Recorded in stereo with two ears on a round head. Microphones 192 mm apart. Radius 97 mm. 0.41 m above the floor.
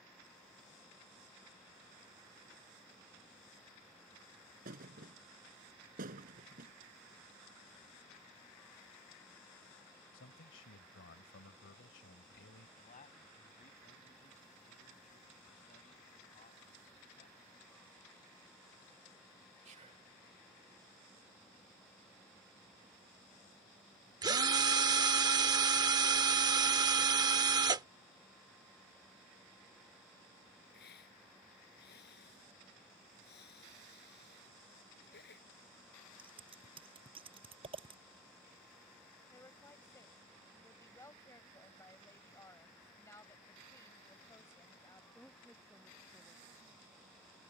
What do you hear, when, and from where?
4.7 s a thud: 40° right (ahead or behind)
10.1 s a man speaking: 60° left (ahead or behind)
12.8 s a man speaking: 35° left (ahead or behind)
19.6 s whispering: 35° right (ahead or behind)
24.2 s a drill: 20° right (ahead or behind)
30.7 s a hiss: 50° left (ahead or behind)
36.2 s scissors: 25° right (ahead or behind)
39.3 s a woman speaking: 15° left (ahead or behind)
45.1 s a woman speaking: centre (ahead or behind)